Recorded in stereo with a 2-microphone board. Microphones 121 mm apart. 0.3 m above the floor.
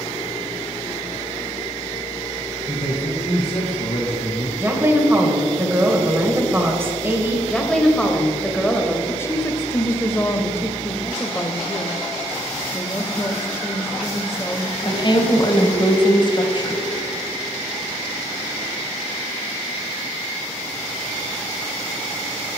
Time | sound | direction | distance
2.7 | a man speaking | 50° left (ahead or behind) | 2.5 m
4.6 | a woman speaking | 15° right (ahead or behind) | 1.6 m
7.5 | a woman speaking | 5° left (ahead or behind) | 1.4 m
9.1 | a woman speaking | 20° left (ahead or behind) | 0.9 m
14.8 | a woman speaking | 35° left (ahead or behind) | 1.7 m